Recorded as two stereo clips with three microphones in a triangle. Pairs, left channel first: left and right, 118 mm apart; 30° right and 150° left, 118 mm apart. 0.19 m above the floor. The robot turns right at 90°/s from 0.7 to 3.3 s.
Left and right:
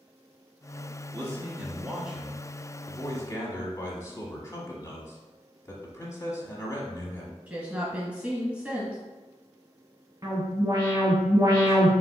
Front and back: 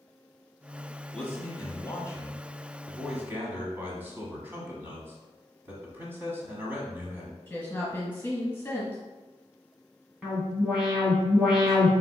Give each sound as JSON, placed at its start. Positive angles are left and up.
{"t": 1.1, "sound": "a man speaking", "azimuth_deg": -95, "distance_m": 1.2}
{"t": 7.5, "sound": "a woman speaking", "azimuth_deg": -30, "distance_m": 1.4}
{"t": 10.2, "sound": "an alarm", "azimuth_deg": -130, "distance_m": 1.7}